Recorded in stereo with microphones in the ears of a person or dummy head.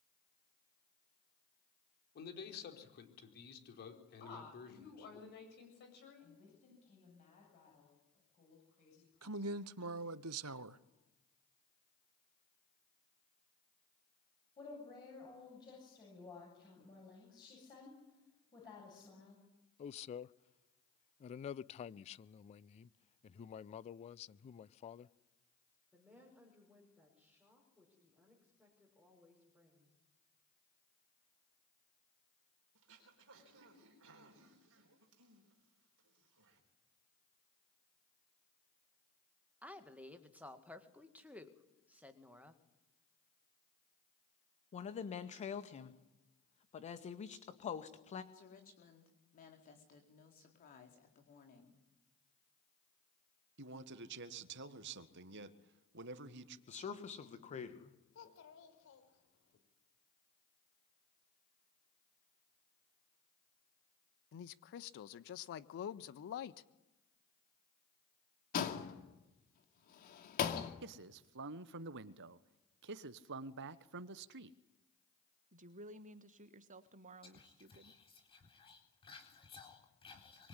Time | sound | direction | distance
2.1 | a man speaking | 60° left (ahead or behind) | 4.5 m
4.2 | a woman speaking | 55° left (ahead or behind) | 8 m
6.2 | a woman speaking | 45° left (ahead or behind) | 8.5 m
9.2 | a man speaking | 85° right | 1.1 m
14.6 | a woman speaking | 30° left (ahead or behind) | 9 m
19.8 | a man speaking | 35° left (ahead or behind) | 0.8 m
25.9 | a woman speaking | 5° right (ahead or behind) | 5.5 m
32.8 | throat clearing | 70° right (ahead or behind) | 4 m
39.6 | a woman speaking | 10° right (ahead or behind) | 1.9 m
44.7 | a woman speaking | 35° left (ahead or behind) | 2.0 m
48.3 | a woman speaking | 45° left (ahead or behind) | 4 m
53.6 | a man speaking | 60° right (ahead or behind) | 1.6 m
56.7 | a man speaking | 35° left (ahead or behind) | 2 m
58.1 | a child speaking | 70° left (ahead or behind) | 4.5 m
64.3 | a man speaking | 60° left (ahead or behind) | 1.2 m
68.5 | a door slam | 50° left (ahead or behind) | 2.5 m
70.8 | a man speaking | 65° right (ahead or behind) | 1.0 m
75.5 | a woman speaking | 40° right (ahead or behind) | 1.3 m
77.2 | whispering | 25° left (ahead or behind) | 4 m